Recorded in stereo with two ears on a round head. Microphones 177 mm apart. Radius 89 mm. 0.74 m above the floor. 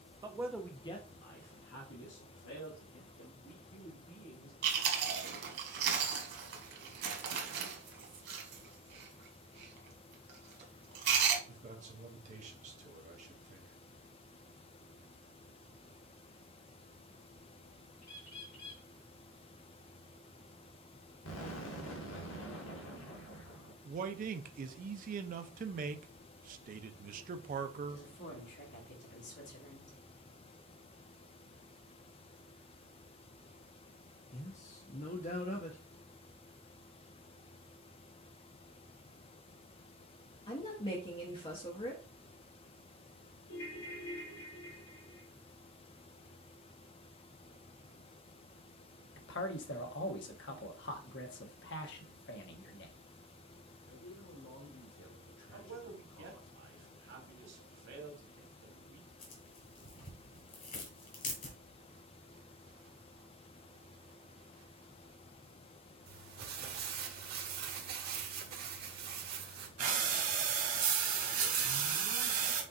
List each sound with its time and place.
0.2 s a man speaking: 20° right (ahead or behind), 0.6 m; by 4.5 s 70° left (ahead or behind), 2.5 m
4.6 s chewing: 60° right (ahead or behind), 1.5 m
11.5 s a man speaking: 40° right (ahead or behind), 1.4 m
18.0 s a bird: 65° left (ahead or behind), 2.5 m
21.2 s an explosion: 70° left (ahead or behind), 1.0 m
23.9 s a man speaking: 40° right (ahead or behind), 0.5 m
27.9 s a woman speaking: 65° left (ahead or behind), 1.9 m
34.3 s a man speaking: 35° left (ahead or behind), 0.6 m
40.5 s a woman speaking: 25° left (ahead or behind), 0.9 m
43.5 s a ringtone: 70° left (ahead or behind), 2.5 m
49.2 s a man speaking: 60° left (ahead or behind), 0.8 m
53.9 s a man speaking: 75° left (ahead or behind), 2.5 m
55.5 s a man speaking: 65° right (ahead or behind), 1.9 m
59.2 s tearing paper: 40° left (ahead or behind), 1.5 m
66.1 s crumpling: 50° right (ahead or behind), 0.9 m
69.8 s breathing: 40° right (ahead or behind), 1.1 m